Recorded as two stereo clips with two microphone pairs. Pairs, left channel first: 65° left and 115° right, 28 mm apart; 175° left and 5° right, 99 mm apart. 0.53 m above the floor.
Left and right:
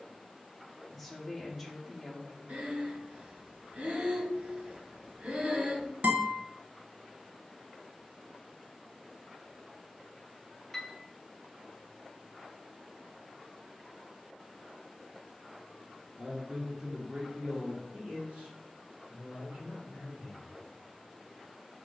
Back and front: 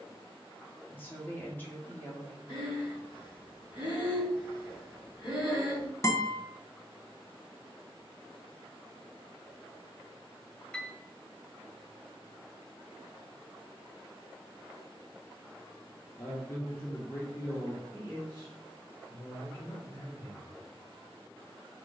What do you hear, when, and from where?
0.9 s a woman speaking: 145° left, 1.0 m
2.5 s breathing: 150° right, 1.5 m
6.0 s a guitar: 125° right, 0.7 m
10.7 s a piano: 105° left, 0.6 m
16.2 s a man speaking: 150° right, 1.1 m
17.9 s a man speaking: 125° right, 2.5 m